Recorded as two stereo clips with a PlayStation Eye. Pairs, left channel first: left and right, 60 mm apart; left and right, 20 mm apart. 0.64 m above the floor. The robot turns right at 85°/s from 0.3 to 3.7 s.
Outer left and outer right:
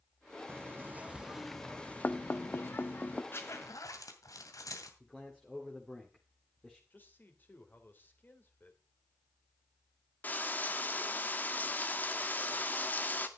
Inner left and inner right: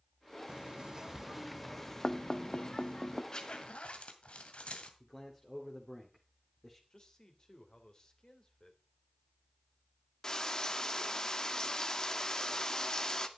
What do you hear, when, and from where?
0.5 s knocking: 40° right (ahead or behind), 0.7 m; by 3.2 s 20° left (ahead or behind), 0.7 m
3.3 s a zipper: 40° left, 2 m; by 4.9 s 75° left, 2 m
5.0 s a man speaking: 10° left (ahead or behind), 2.5 m
6.9 s a man speaking: 35° left (ahead or behind), 2.5 m
10.2 s frying: 30° left (ahead or behind), 1.5 m